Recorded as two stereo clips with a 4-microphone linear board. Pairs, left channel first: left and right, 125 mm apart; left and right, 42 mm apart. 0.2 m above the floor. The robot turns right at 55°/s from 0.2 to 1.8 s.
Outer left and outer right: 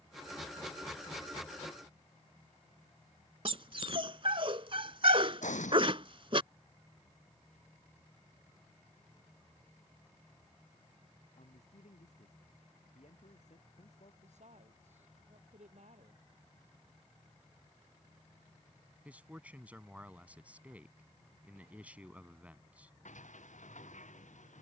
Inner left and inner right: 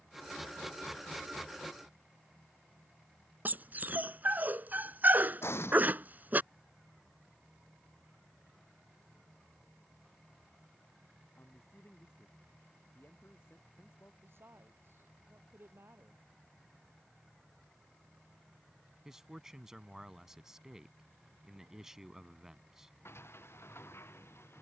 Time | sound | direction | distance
3.5 | a dog barking | 45° right (ahead or behind) | ?
5.4 | an explosion | 75° left (ahead or behind) | ?
11.4 | a man speaking | 65° left (ahead or behind) | ?
14.2 | a woman speaking | 70° right (ahead or behind) | ?
19.1 | a man speaking | 10° right (ahead or behind) | ?
23.1 | a sliding door | 75° left (ahead or behind) | ?